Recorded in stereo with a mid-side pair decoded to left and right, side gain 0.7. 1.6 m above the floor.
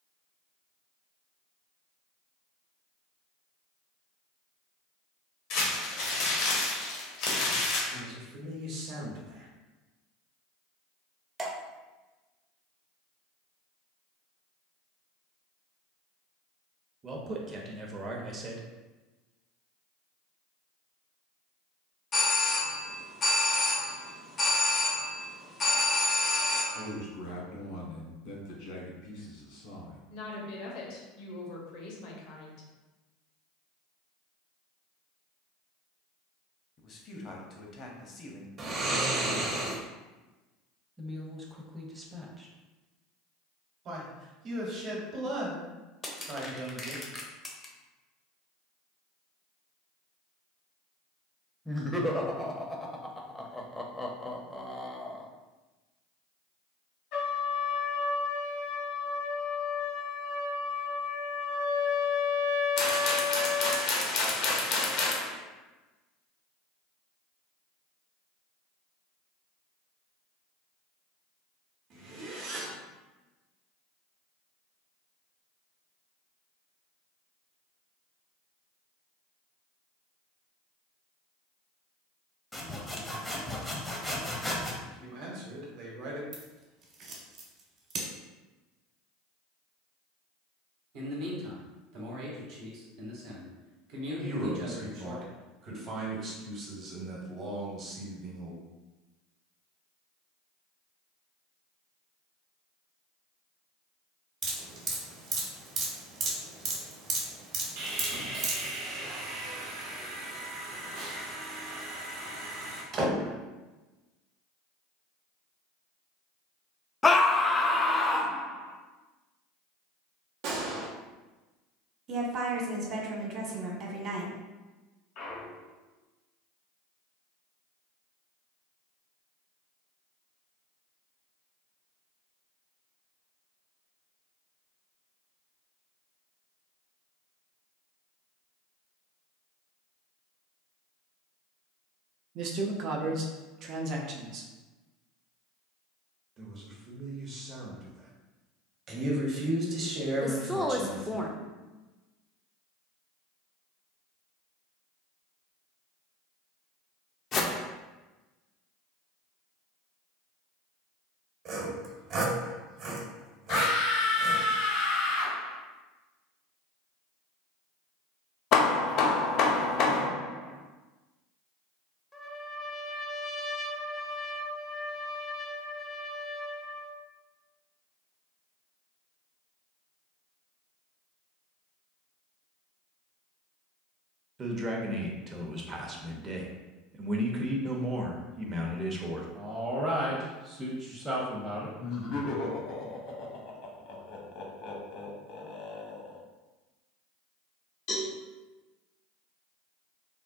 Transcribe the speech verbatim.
There's a familiar sound there. Well put, Captain Everard, I said. Others grabbed on and bent the jagged pieces aside. Not a bit of it. You overpraise my kind. It was futile to attack the ceiling. The meal was quickly dispatched. Why, you have shed blood, cried young Dick. In the meantime, the Moretti chiefs in the Senate communicated with each other in short, could find excuses in that long seething old. He had fires in his bedroom and dressing room every night. Mister Macabre's transactions. There was a familiar sound to that. And you have refused to share. The soul is form. So the dragon ate till it was past midday, and when he could eat no more, he mounted his horse. All right, suit yourself about it.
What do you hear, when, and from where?
5.5 s crumpling: 70° left, 1.0 m
7.9 s a man speaking: 60° right, 1.0 m
11.4 s dripping: 20° right, 0.7 m
17.0 s a man speaking: 30° right, 0.7 m
22.1 s a doorbell: 30° left, 0.6 m
26.7 s a man speaking: 70° left, 1.3 m
30.1 s a woman speaking: 65° left, 0.9 m
36.8 s a man speaking: 35° left, 0.8 m
38.6 s snoring: 35° right, 0.8 m
41.0 s a woman speaking: 5° right, 0.7 m
43.9 s a man speaking: 45° right, 1.1 m
46.0 s crushing: 20° left, 0.6 m
51.6 s laughter: 5° left, 0.7 m
57.1 s a trumpet: 65° left, 1.2 m
62.8 s a rattle: 55° left, 0.8 m
71.9 s a zipper: 55° right, 0.9 m
82.5 s sawing: 10° left, 0.7 m
84.8 s a man speaking: 65° right, 1.1 m
86.3 s scissors: 45° right, 1.3 m
90.9 s a man speaking: 65° right, 1.1 m
94.2 s a man speaking: 50° right, 1.1 m
104.4 s dripping: 50° right, 1.1 m
107.8 s sawing: 65° right, 1.0 m
112.9 s a door slam: 50° right, 1.2 m
117.0 s a scream: 15° left, 0.5 m
120.4 s a gunshot: 70° right, 0.7 m
122.1 s a woman speaking: 50° right, 1.2 m
125.2 s a clunk: 65° left, 0.9 m
142.3 s a man speaking: 55° right, 0.6 m
146.4 s a man speaking: 40° right, 0.8 m
148.9 s a man speaking: 45° right, 1.0 m
150.2 s a woman speaking: straight ahead, 0.5 m
157.3 s a whoosh: 40° left, 0.5 m
161.4 s sawing: 50° right, 1.1 m
163.5 s a scream: 60° left, 1.1 m
168.5 s hammering: 55° left, 0.6 m
172.1 s a trumpet: 5° left, 0.5 m
184.4 s a man speaking: 35° right, 0.7 m
189.3 s a man speaking: 15° right, 0.7 m
191.8 s laughter: 55° left, 1.0 m
197.9 s a cowbell: 65° left, 1.2 m